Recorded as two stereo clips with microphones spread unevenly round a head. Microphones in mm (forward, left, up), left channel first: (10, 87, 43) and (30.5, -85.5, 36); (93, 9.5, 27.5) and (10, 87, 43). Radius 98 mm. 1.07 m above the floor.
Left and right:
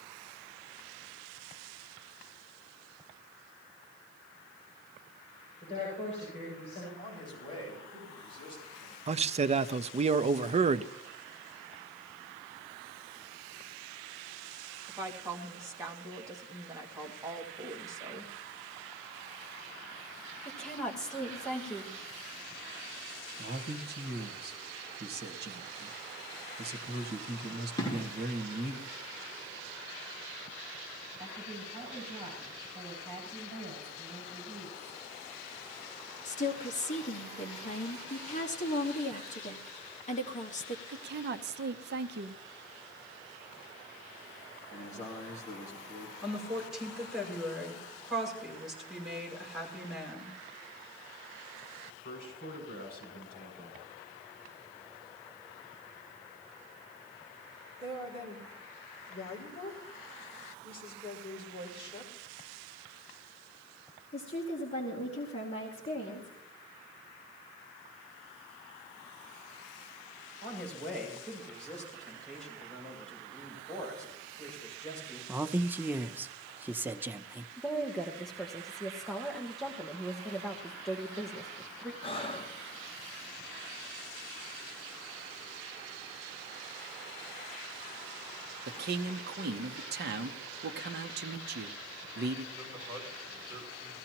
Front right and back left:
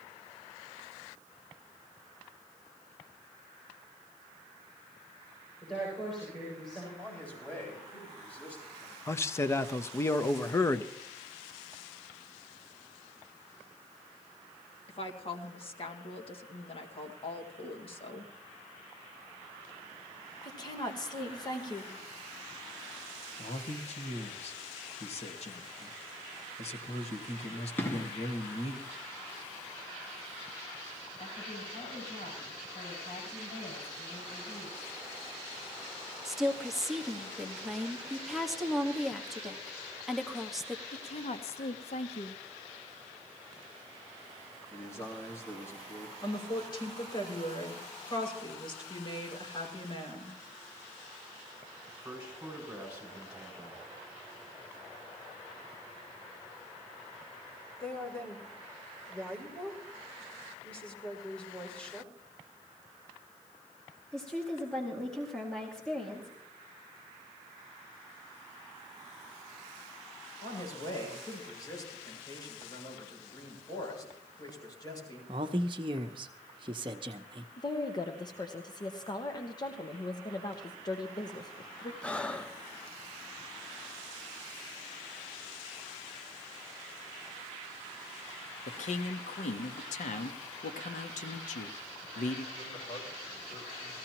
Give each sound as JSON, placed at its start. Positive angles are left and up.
{"t": 5.6, "sound": "a woman speaking", "azimuth_deg": 40, "distance_m": 8.0}
{"t": 7.0, "sound": "a man speaking", "azimuth_deg": 35, "distance_m": 8.5}
{"t": 9.1, "sound": "a man speaking", "azimuth_deg": -85, "distance_m": 0.5}
{"t": 14.9, "sound": "a woman speaking", "azimuth_deg": -15, "distance_m": 2.0}
{"t": 20.4, "sound": "a woman speaking", "azimuth_deg": 10, "distance_m": 2.5}
{"t": 23.4, "sound": "a man speaking", "azimuth_deg": -60, "distance_m": 1.5}
{"t": 27.8, "sound": "an explosion", "azimuth_deg": 25, "distance_m": 1.9}
{"t": 31.2, "sound": "a woman speaking", "azimuth_deg": -25, "distance_m": 6.5}
{"t": 36.2, "sound": "a woman speaking", "azimuth_deg": 45, "distance_m": 1.5}
{"t": 40.9, "sound": "a woman speaking", "azimuth_deg": -70, "distance_m": 0.7}
{"t": 44.7, "sound": "a man speaking", "azimuth_deg": 25, "distance_m": 1.8}
{"t": 46.2, "sound": "a woman speaking", "azimuth_deg": 5, "distance_m": 5.5}
{"t": 51.9, "sound": "a man speaking", "azimuth_deg": 60, "distance_m": 7.5}
{"t": 57.8, "sound": "a woman speaking", "azimuth_deg": 35, "distance_m": 3.5}
{"t": 64.1, "sound": "a woman speaking", "azimuth_deg": 40, "distance_m": 2.5}
{"t": 70.4, "sound": "a man speaking", "azimuth_deg": 10, "distance_m": 6.5}
{"t": 75.3, "sound": "a man speaking", "azimuth_deg": -165, "distance_m": 0.6}
{"t": 77.6, "sound": "a woman speaking", "azimuth_deg": 5, "distance_m": 1.1}
{"t": 82.0, "sound": "breathing", "azimuth_deg": 35, "distance_m": 0.8}
{"t": 88.7, "sound": "a man speaking", "azimuth_deg": -55, "distance_m": 0.8}
{"t": 92.6, "sound": "a man speaking", "azimuth_deg": -15, "distance_m": 4.0}